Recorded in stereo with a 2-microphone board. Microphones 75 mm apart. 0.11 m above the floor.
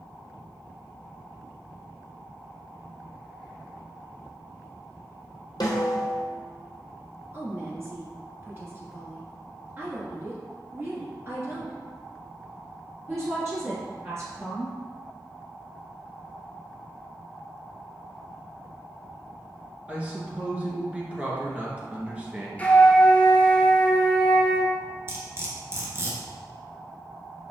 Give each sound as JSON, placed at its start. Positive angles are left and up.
{"t": 5.6, "sound": "a snare drum", "side_deg": 70, "distance_m": 1.1}
{"t": 7.3, "sound": "a woman speaking", "side_deg": -30, "distance_m": 1.8}
{"t": 13.1, "sound": "a woman speaking", "side_deg": -40, "distance_m": 1.5}
{"t": 19.9, "sound": "a man speaking", "side_deg": -20, "distance_m": 1.2}
{"t": 22.6, "sound": "a flute", "side_deg": 20, "distance_m": 0.7}
{"t": 25.1, "sound": "cutlery clinking", "side_deg": -35, "distance_m": 1.1}